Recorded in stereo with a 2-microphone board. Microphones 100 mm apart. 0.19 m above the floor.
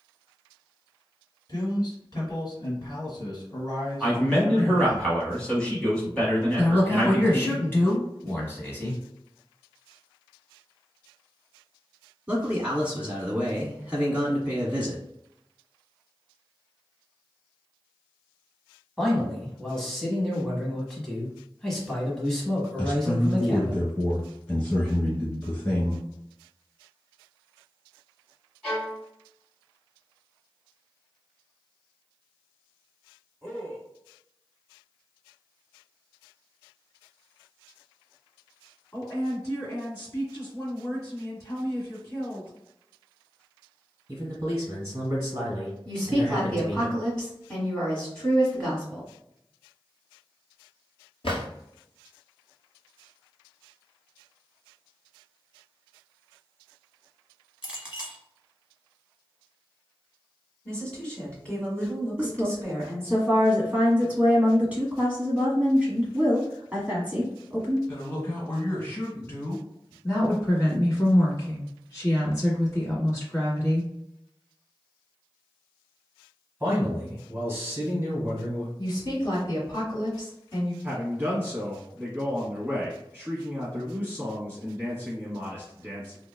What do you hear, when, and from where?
1.5 s a man speaking: 40° left (ahead or behind), 1.4 m
4.0 s a man speaking: 10° left (ahead or behind), 1.1 m
6.6 s a man speaking: 20° left (ahead or behind), 1.0 m
12.3 s a man speaking: 15° right (ahead or behind), 1.3 m
19.0 s a man speaking: 5° left (ahead or behind), 1.0 m
22.8 s a man speaking: 15° left (ahead or behind), 1.8 m
28.6 s a violin: 10° left (ahead or behind), 1.5 m
33.4 s a man speaking: 5° left (ahead or behind), 1.4 m
38.9 s a woman speaking: 30° left (ahead or behind), 1.8 m
44.1 s a man speaking: 25° right (ahead or behind), 1.4 m
45.9 s a woman speaking: 10° left (ahead or behind), 1.5 m
51.2 s a drawer: 70° left (ahead or behind), 1.0 m
57.6 s a clink: 10° right (ahead or behind), 0.9 m
60.6 s a woman speaking: 10° left (ahead or behind), 1.3 m
62.2 s a woman speaking: 15° right (ahead or behind), 1.2 m
67.9 s a man speaking: 20° left (ahead or behind), 1.6 m
70.0 s a woman speaking: 30° left (ahead or behind), 1.3 m
76.6 s a man speaking: 25° right (ahead or behind), 1.1 m
78.8 s a woman speaking: 35° left (ahead or behind), 1.5 m
80.8 s a man speaking: 20° right (ahead or behind), 1.3 m